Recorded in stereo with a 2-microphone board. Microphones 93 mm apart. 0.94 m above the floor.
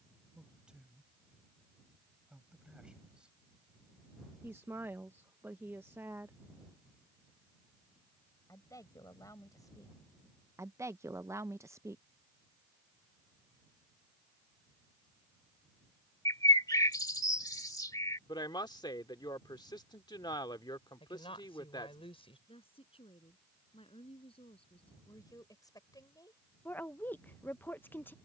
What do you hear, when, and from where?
0.3 s a man speaking: 10° right (ahead or behind)
4.4 s a woman speaking: 25° right (ahead or behind)
8.5 s a woman speaking: 40° left (ahead or behind)
10.6 s a woman speaking: 30° right (ahead or behind)
16.2 s a bird: 40° left (ahead or behind)
18.3 s a woman speaking: 55° left (ahead or behind)
21.0 s a woman speaking: 80° left
22.5 s a woman speaking: 90° left
25.1 s a woman speaking: 45° left (ahead or behind)
26.6 s a woman speaking: 20° left (ahead or behind)